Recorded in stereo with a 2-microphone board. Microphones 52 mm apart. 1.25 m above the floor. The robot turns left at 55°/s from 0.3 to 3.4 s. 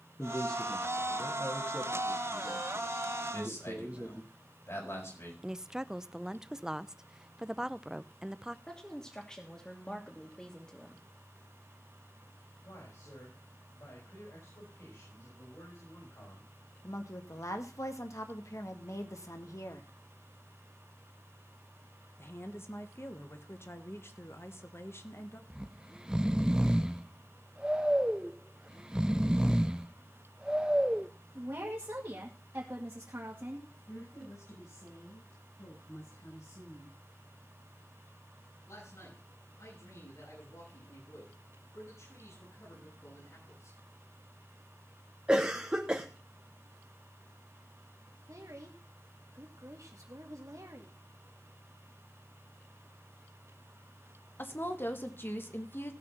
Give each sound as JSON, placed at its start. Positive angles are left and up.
{"t": 0.2, "sound": "a man speaking", "azimuth_deg": 25, "distance_m": 1.6}
{"t": 3.2, "sound": "a man speaking", "side_deg": 70, "distance_m": 5.0}
{"t": 5.4, "sound": "a woman speaking", "side_deg": -10, "distance_m": 0.5}
{"t": 8.7, "sound": "a woman speaking", "side_deg": 20, "distance_m": 1.9}
{"t": 12.6, "sound": "a man speaking", "side_deg": 85, "distance_m": 6.0}
{"t": 16.8, "sound": "a woman speaking", "side_deg": 75, "distance_m": 1.5}
{"t": 22.2, "sound": "a woman speaking", "side_deg": 50, "distance_m": 1.4}
{"t": 25.5, "sound": "snoring", "side_deg": -15, "distance_m": 0.7}
{"t": 31.4, "sound": "a woman speaking", "side_deg": -50, "distance_m": 2.0}
{"t": 33.7, "sound": "a woman speaking", "side_deg": 80, "distance_m": 9.0}
{"t": 38.7, "sound": "a man speaking", "side_deg": 85, "distance_m": 10.0}
{"t": 45.3, "sound": "a cough", "side_deg": -20, "distance_m": 1.0}
{"t": 48.3, "sound": "a woman speaking", "side_deg": -80, "distance_m": 2.0}
{"t": 54.4, "sound": "a woman speaking", "side_deg": 40, "distance_m": 1.5}